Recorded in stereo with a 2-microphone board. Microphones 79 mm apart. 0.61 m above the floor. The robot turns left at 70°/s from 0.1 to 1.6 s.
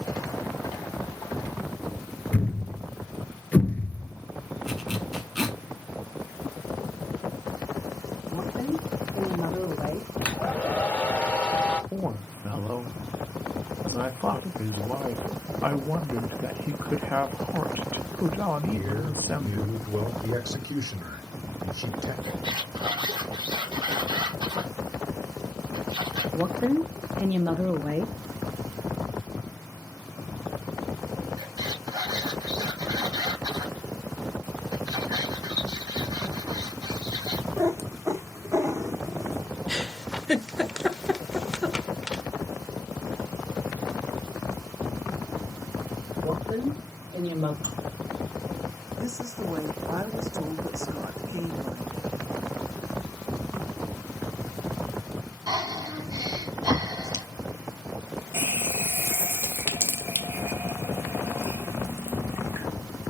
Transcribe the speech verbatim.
Poor fellow. As I thought of his wife, I wondered that he could have heart to put on here and assemble. Here dwelt the executioner, and she tackled. What then? Can your mother away? And your mother. This is the way I was told that Scott came by.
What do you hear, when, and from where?
2.3 s a thud: 20° left (ahead or behind), 0.6 m
4.7 s a zipper: 5° right (ahead or behind), 1.0 m
8.3 s a woman speaking: 30° left (ahead or behind), 1.3 m
10.2 s a hair dryer: 20° left (ahead or behind), 1.0 m
11.9 s a woman speaking: 25° right (ahead or behind), 0.6 m
18.7 s a man speaking: 60° right (ahead or behind), 1.6 m
22.2 s a squeak: 75° right (ahead or behind), 1.4 m
26.3 s a woman speaking: 20° right (ahead or behind), 0.6 m
31.4 s a squeak: 60° right (ahead or behind), 3 m
37.6 s a cat meowing: 35° right (ahead or behind), 0.6 m
39.7 s a giggle: 5° right (ahead or behind), 0.6 m
46.2 s a woman speaking: 70° right (ahead or behind), 2 m
47.6 s dishes clattering: 55° right (ahead or behind), 2.5 m
49.0 s a woman speaking: 40° right (ahead or behind), 0.7 m
55.5 s breathing: 55° right (ahead or behind), 1.6 m
58.3 s a running tap: 30° right (ahead or behind), 0.5 m